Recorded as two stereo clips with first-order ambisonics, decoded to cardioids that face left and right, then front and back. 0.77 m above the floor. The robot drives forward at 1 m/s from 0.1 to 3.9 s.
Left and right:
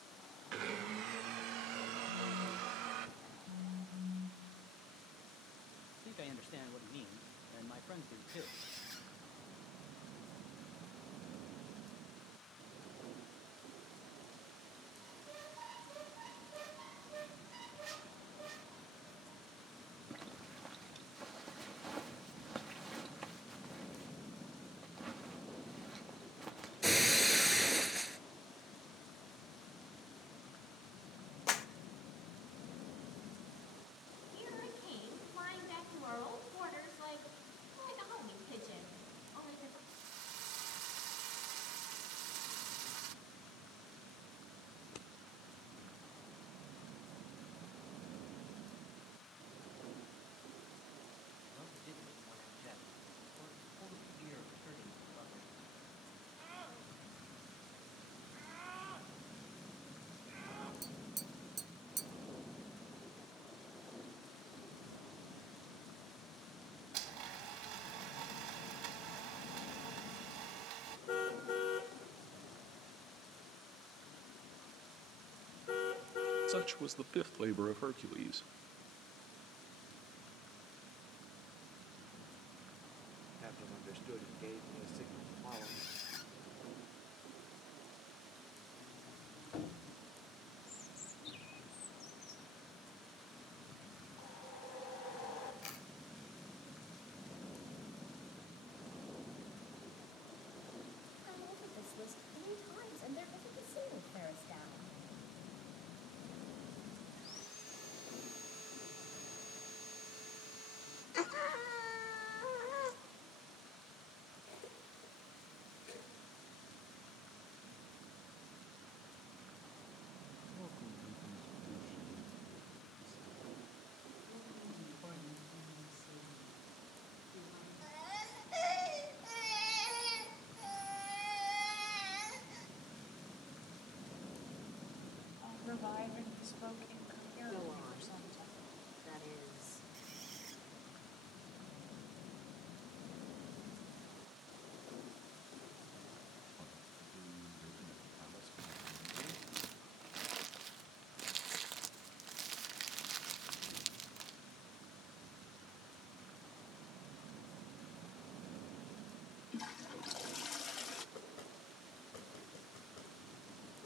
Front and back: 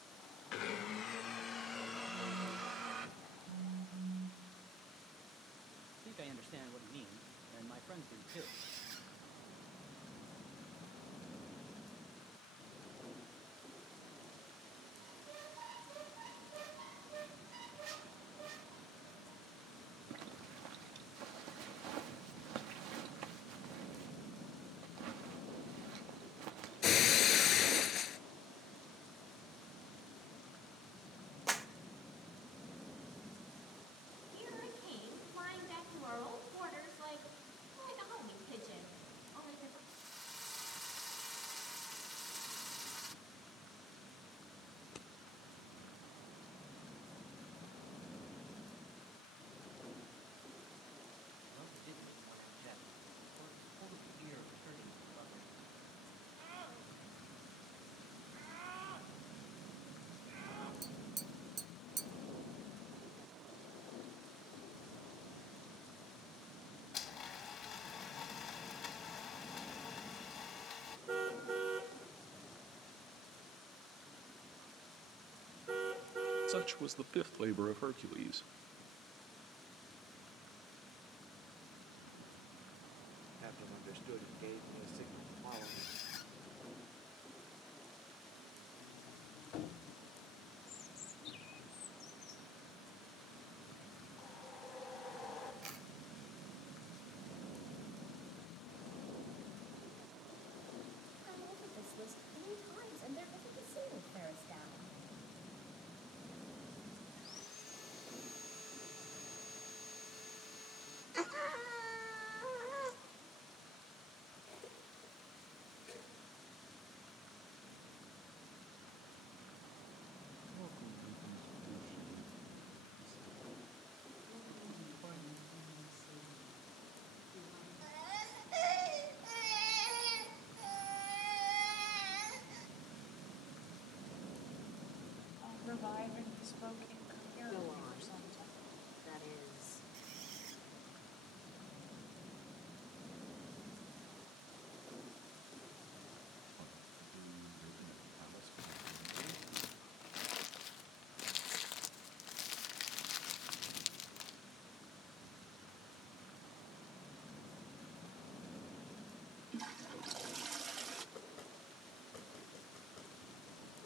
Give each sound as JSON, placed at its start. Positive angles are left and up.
{"t": 0.5, "sound": "a blender", "azimuth_deg": -40, "distance_m": 2.0}
{"t": 2.1, "sound": "a phone buzzing", "azimuth_deg": 95, "distance_m": 3.0}
{"t": 6.0, "sound": "a man speaking", "azimuth_deg": 120, "distance_m": 0.6}
{"t": 8.3, "sound": "a squeak", "azimuth_deg": 150, "distance_m": 5.5}
{"t": 15.0, "sound": "a squeak", "azimuth_deg": -145, "distance_m": 0.8}
{"t": 20.1, "sound": "a zipper", "azimuth_deg": -165, "distance_m": 0.9}
{"t": 26.8, "sound": "breaking glass", "azimuth_deg": -5, "distance_m": 0.8}
{"t": 31.5, "sound": "a clap", "azimuth_deg": 105, "distance_m": 0.6}
{"t": 34.3, "sound": "a woman speaking", "azimuth_deg": 110, "distance_m": 7.5}
{"t": 39.9, "sound": "a drill", "azimuth_deg": -95, "distance_m": 1.3}
{"t": 44.8, "sound": "scissors", "azimuth_deg": 65, "distance_m": 1.1}
{"t": 51.5, "sound": "a man speaking", "azimuth_deg": 160, "distance_m": 4.5}
{"t": 56.4, "sound": "a scream", "azimuth_deg": -160, "distance_m": 2.5}
{"t": 60.8, "sound": "tapping", "azimuth_deg": -140, "distance_m": 0.7}
{"t": 66.9, "sound": "a blender", "azimuth_deg": -60, "distance_m": 2.5}
{"t": 71.1, "sound": "a car horn", "azimuth_deg": 120, "distance_m": 4.5}
{"t": 76.5, "sound": "a man speaking", "azimuth_deg": -140, "distance_m": 0.7}
{"t": 83.4, "sound": "a man speaking", "azimuth_deg": -170, "distance_m": 1.8}
{"t": 85.5, "sound": "a squeak", "azimuth_deg": 45, "distance_m": 2.5}
{"t": 88.8, "sound": "a sliding door", "azimuth_deg": 40, "distance_m": 0.9}
{"t": 90.7, "sound": "a bird", "azimuth_deg": 45, "distance_m": 2.0}
{"t": 94.2, "sound": "a whoosh", "azimuth_deg": 65, "distance_m": 5.5}
{"t": 95.6, "sound": "a camera shutter", "azimuth_deg": 125, "distance_m": 4.0}
{"t": 101.2, "sound": "a woman speaking", "azimuth_deg": 120, "distance_m": 4.0}
{"t": 107.2, "sound": "sawing", "azimuth_deg": 65, "distance_m": 5.0}
{"t": 111.1, "sound": "a scream", "azimuth_deg": 100, "distance_m": 1.4}
{"t": 114.4, "sound": "cutlery clinking", "azimuth_deg": 75, "distance_m": 7.0}
{"t": 120.5, "sound": "a man speaking", "azimuth_deg": 180, "distance_m": 1.2}
{"t": 124.2, "sound": "a woman speaking", "azimuth_deg": 65, "distance_m": 7.0}
{"t": 127.8, "sound": "a baby crying", "azimuth_deg": 180, "distance_m": 2.0}
{"t": 135.2, "sound": "a woman speaking", "azimuth_deg": 55, "distance_m": 4.5}
{"t": 137.4, "sound": "a woman speaking", "azimuth_deg": 20, "distance_m": 2.5}
{"t": 139.9, "sound": "a squeak", "azimuth_deg": -160, "distance_m": 3.0}
{"t": 146.6, "sound": "a man speaking", "azimuth_deg": 160, "distance_m": 5.0}
{"t": 148.6, "sound": "crumpling", "azimuth_deg": -40, "distance_m": 0.6}
{"t": 155.1, "sound": "an explosion", "azimuth_deg": -150, "distance_m": 0.5}
{"t": 159.5, "sound": "a toilet flushing", "azimuth_deg": 135, "distance_m": 0.7}
{"t": 161.2, "sound": "knocking", "azimuth_deg": 60, "distance_m": 6.5}